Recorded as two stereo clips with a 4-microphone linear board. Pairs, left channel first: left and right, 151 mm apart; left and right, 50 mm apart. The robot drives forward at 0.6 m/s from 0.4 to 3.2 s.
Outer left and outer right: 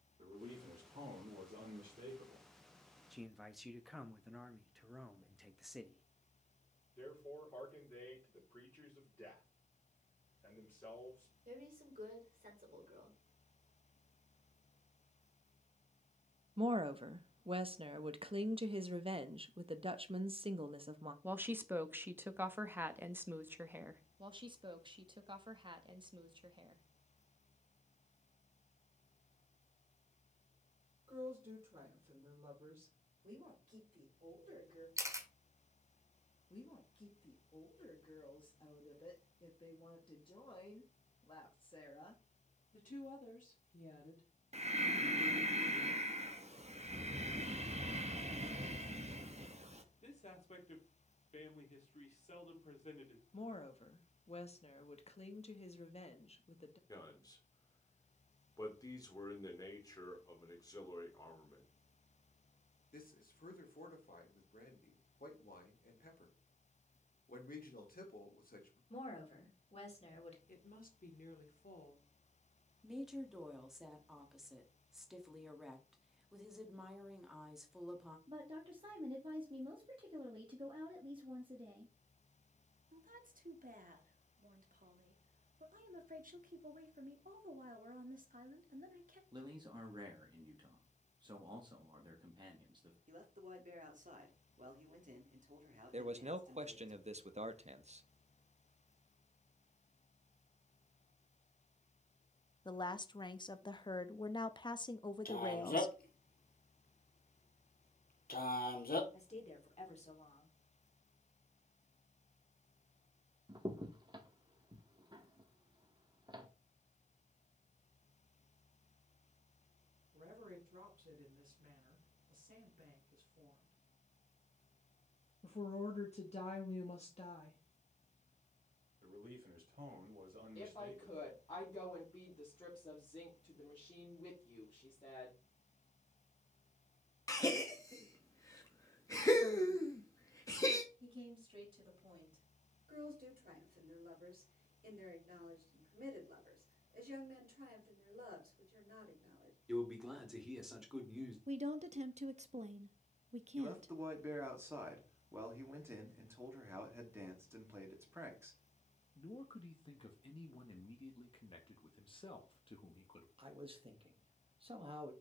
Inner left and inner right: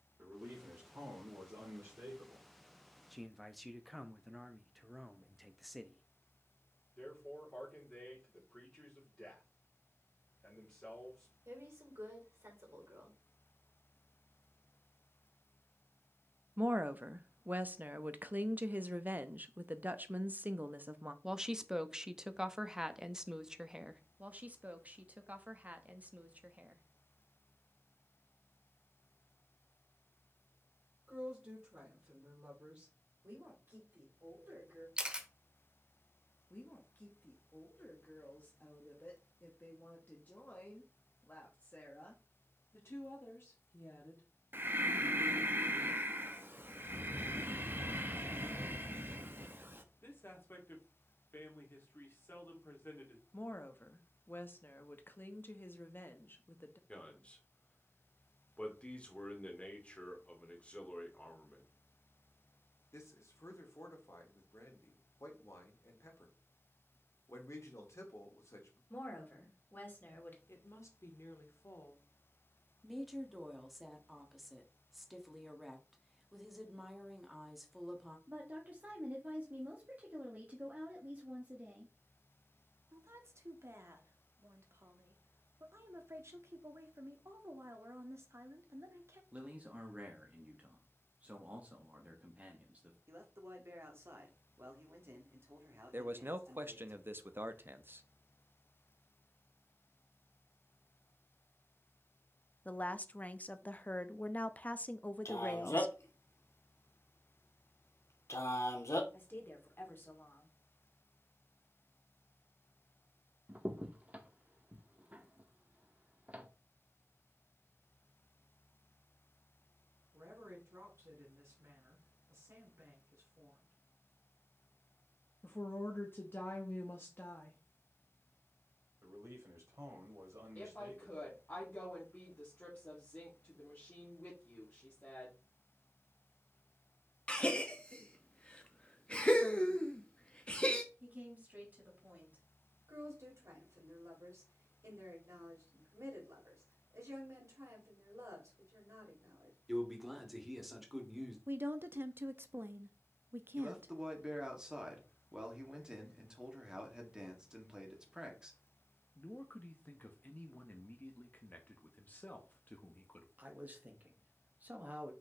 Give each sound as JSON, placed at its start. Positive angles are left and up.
{"t": 0.2, "sound": "a man speaking", "side_deg": -50, "distance_m": 3.0}
{"t": 3.1, "sound": "a man speaking", "side_deg": 0, "distance_m": 0.6}
{"t": 7.0, "sound": "a man speaking", "side_deg": 15, "distance_m": 2.5}
{"t": 11.4, "sound": "a woman speaking", "side_deg": -70, "distance_m": 3.0}
{"t": 16.6, "sound": "a woman speaking", "side_deg": -40, "distance_m": 0.6}
{"t": 21.2, "sound": "a woman speaking", "side_deg": -15, "distance_m": 0.6}
{"t": 24.2, "sound": "a woman speaking", "side_deg": -30, "distance_m": 0.9}
{"t": 31.1, "sound": "a woman speaking", "side_deg": -30, "distance_m": 2.5}
{"t": 33.2, "sound": "a woman speaking", "side_deg": -55, "distance_m": 3.0}
{"t": 35.0, "sound": "a camera shutter", "side_deg": -20, "distance_m": 0.9}
{"t": 36.5, "sound": "a woman speaking", "side_deg": 35, "distance_m": 1.2}
{"t": 42.7, "sound": "a woman speaking", "side_deg": 55, "distance_m": 1.6}
{"t": 44.5, "sound": "breathing", "side_deg": -45, "distance_m": 0.8}
{"t": 50.0, "sound": "a man speaking", "side_deg": 50, "distance_m": 2.0}
{"t": 53.3, "sound": "a woman speaking", "side_deg": 45, "distance_m": 0.9}
{"t": 56.9, "sound": "a man speaking", "side_deg": 25, "distance_m": 1.9}
{"t": 62.9, "sound": "a man speaking", "side_deg": 70, "distance_m": 1.9}
{"t": 68.9, "sound": "a woman speaking", "side_deg": 45, "distance_m": 2.5}
{"t": 70.5, "sound": "a woman speaking", "side_deg": 70, "distance_m": 1.7}
{"t": 72.8, "sound": "a woman speaking", "side_deg": -5, "distance_m": 1.5}
{"t": 78.3, "sound": "a woman speaking", "side_deg": -35, "distance_m": 1.4}
{"t": 82.9, "sound": "a woman speaking", "side_deg": -65, "distance_m": 1.4}
{"t": 89.3, "sound": "a man speaking", "side_deg": -30, "distance_m": 1.3}
{"t": 93.1, "sound": "a man speaking", "side_deg": -55, "distance_m": 1.7}
{"t": 95.9, "sound": "a man speaking", "side_deg": -45, "distance_m": 0.6}
{"t": 102.7, "sound": "a woman speaking", "side_deg": 30, "distance_m": 0.6}
{"t": 105.2, "sound": "a man speaking", "side_deg": 75, "distance_m": 1.5}
{"t": 109.1, "sound": "a woman speaking", "side_deg": 45, "distance_m": 2.0}
{"t": 113.5, "sound": "a crack", "side_deg": -30, "distance_m": 0.8}
{"t": 120.1, "sound": "a man speaking", "side_deg": -65, "distance_m": 2.5}
{"t": 125.4, "sound": "a woman speaking", "side_deg": 45, "distance_m": 0.9}
{"t": 129.0, "sound": "a man speaking", "side_deg": -75, "distance_m": 3.0}
{"t": 130.6, "sound": "a woman speaking", "side_deg": 35, "distance_m": 2.0}
{"t": 137.3, "sound": "a gasp", "side_deg": 20, "distance_m": 1.2}
{"t": 141.0, "sound": "a woman speaking", "side_deg": -35, "distance_m": 4.0}
{"t": 142.9, "sound": "a woman speaking", "side_deg": -75, "distance_m": 3.0}
{"t": 149.7, "sound": "a man speaking", "side_deg": -5, "distance_m": 2.0}
{"t": 151.5, "sound": "a woman speaking", "side_deg": -50, "distance_m": 0.6}
{"t": 153.6, "sound": "a man speaking", "side_deg": -15, "distance_m": 1.8}
{"t": 159.2, "sound": "a man speaking", "side_deg": 35, "distance_m": 0.8}
{"t": 163.4, "sound": "a man speaking", "side_deg": -35, "distance_m": 1.3}